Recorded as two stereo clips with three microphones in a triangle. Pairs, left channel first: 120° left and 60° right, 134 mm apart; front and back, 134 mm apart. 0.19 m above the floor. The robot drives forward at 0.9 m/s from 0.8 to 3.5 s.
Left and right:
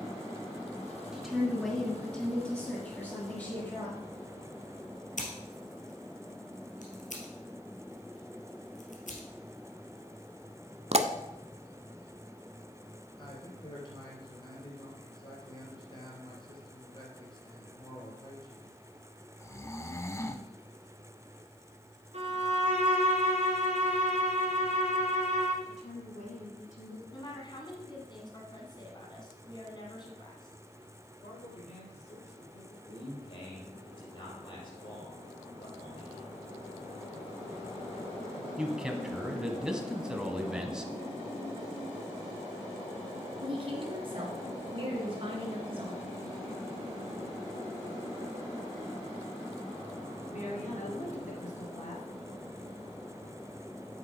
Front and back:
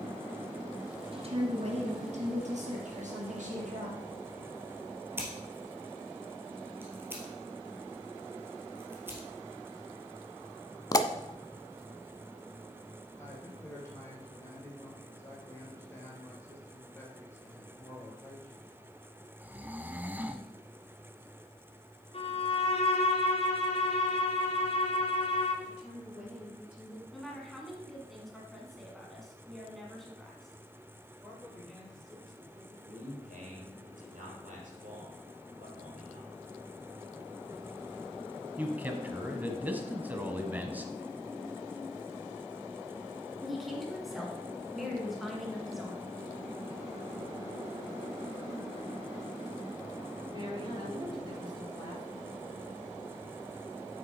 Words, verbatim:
turned away and pretended to search for something she had dropped. I think there are times when I didn't exactly understand my sister Rebecca's moral equation. You kept her at a distance at all events. When he came to himself, Mary was binding up his arm. Mary had a look that was so black.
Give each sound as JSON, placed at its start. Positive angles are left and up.
{"t": 1.1, "sound": "a woman speaking", "azimuth_deg": -150, "distance_m": 1.4}
{"t": 5.2, "sound": "scissors", "azimuth_deg": 105, "distance_m": 2.0}
{"t": 10.9, "sound": "a pop", "azimuth_deg": -55, "distance_m": 0.6}
{"t": 13.2, "sound": "a man speaking", "azimuth_deg": 70, "distance_m": 3.5}
{"t": 19.4, "sound": "snoring", "azimuth_deg": 125, "distance_m": 0.6}
{"t": 22.1, "sound": "a violin", "azimuth_deg": -30, "distance_m": 1.8}
{"t": 25.6, "sound": "a woman speaking", "azimuth_deg": 95, "distance_m": 4.0}
{"t": 27.1, "sound": "a woman speaking", "azimuth_deg": 90, "distance_m": 1.6}
{"t": 31.2, "sound": "a man speaking", "azimuth_deg": 90, "distance_m": 4.5}
{"t": 32.9, "sound": "a man speaking", "azimuth_deg": 165, "distance_m": 5.0}
{"t": 38.6, "sound": "a man speaking", "azimuth_deg": -135, "distance_m": 1.0}
{"t": 43.4, "sound": "a woman speaking", "azimuth_deg": -90, "distance_m": 2.5}
{"t": 50.3, "sound": "a woman speaking", "azimuth_deg": 130, "distance_m": 3.5}